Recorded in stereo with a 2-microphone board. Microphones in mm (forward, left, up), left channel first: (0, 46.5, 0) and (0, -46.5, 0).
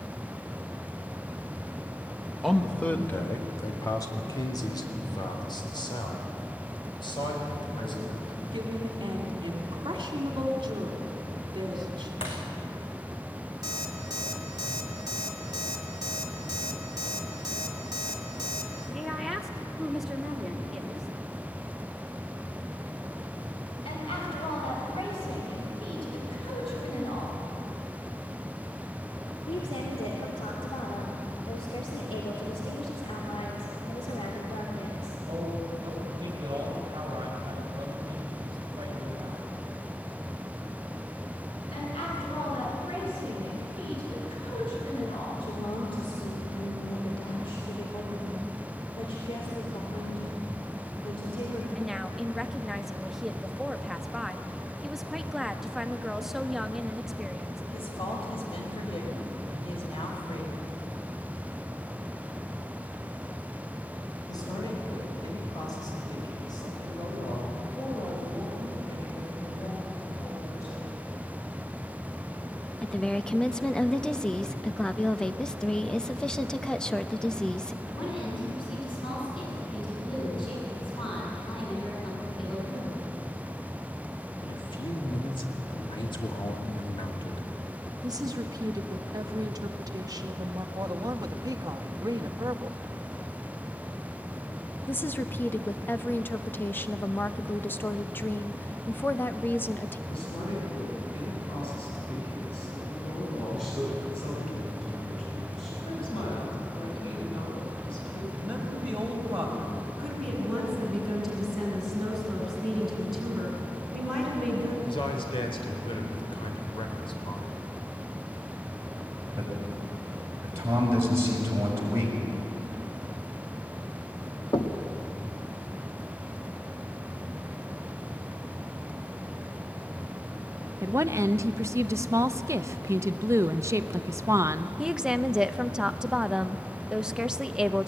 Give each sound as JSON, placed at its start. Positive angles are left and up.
{"t": 2.4, "sound": "a man speaking", "side_deg": 0, "distance_m": 1.1}
{"t": 8.4, "sound": "a woman speaking", "side_deg": -60, "distance_m": 2.5}
{"t": 12.2, "sound": "breaking glass", "side_deg": 80, "distance_m": 5.0}
{"t": 13.6, "sound": "an alarm clock", "side_deg": -45, "distance_m": 3.0}
{"t": 18.9, "sound": "a woman speaking", "side_deg": -5, "distance_m": 2.0}
{"t": 23.9, "sound": "a woman speaking", "side_deg": 85, "distance_m": 4.5}
{"t": 29.5, "sound": "a woman speaking", "side_deg": 80, "distance_m": 2.5}
{"t": 35.3, "sound": "a man speaking", "side_deg": -45, "distance_m": 4.5}
{"t": 41.7, "sound": "a woman speaking", "side_deg": 80, "distance_m": 10.0}
{"t": 45.4, "sound": "a woman speaking", "side_deg": 70, "distance_m": 3.5}
{"t": 51.8, "sound": "a woman speaking", "side_deg": -5, "distance_m": 1.1}
{"t": 57.7, "sound": "a woman speaking", "side_deg": 80, "distance_m": 5.5}
{"t": 64.3, "sound": "a man speaking", "side_deg": 45, "distance_m": 5.5}
{"t": 67.8, "sound": "a woman speaking", "side_deg": 35, "distance_m": 5.0}
{"t": 72.8, "sound": "a woman speaking", "side_deg": 10, "distance_m": 0.9}
{"t": 77.8, "sound": "a woman speaking", "side_deg": 65, "distance_m": 9.0}
{"t": 84.4, "sound": "a man speaking", "side_deg": 65, "distance_m": 2.5}
{"t": 88.0, "sound": "a woman speaking", "side_deg": -45, "distance_m": 1.5}
{"t": 90.8, "sound": "a man speaking", "side_deg": -40, "distance_m": 0.9}
{"t": 94.9, "sound": "a woman speaking", "side_deg": 20, "distance_m": 0.8}
{"t": 100.1, "sound": "a man speaking", "side_deg": 85, "distance_m": 9.5}
{"t": 103.5, "sound": "a man speaking", "side_deg": 5, "distance_m": 8.0}
{"t": 105.8, "sound": "a woman speaking", "side_deg": 70, "distance_m": 7.5}
{"t": 108.3, "sound": "a man speaking", "side_deg": -15, "distance_m": 5.0}
{"t": 110.0, "sound": "a woman speaking", "side_deg": 0, "distance_m": 8.0}
{"t": 114.8, "sound": "a man speaking", "side_deg": 70, "distance_m": 3.5}
{"t": 119.4, "sound": "a man speaking", "side_deg": -30, "distance_m": 6.0}
{"t": 124.5, "sound": "knocking", "side_deg": 55, "distance_m": 1.3}
{"t": 130.8, "sound": "a woman speaking", "side_deg": -30, "distance_m": 0.7}
{"t": 134.8, "sound": "a woman speaking", "side_deg": -10, "distance_m": 0.7}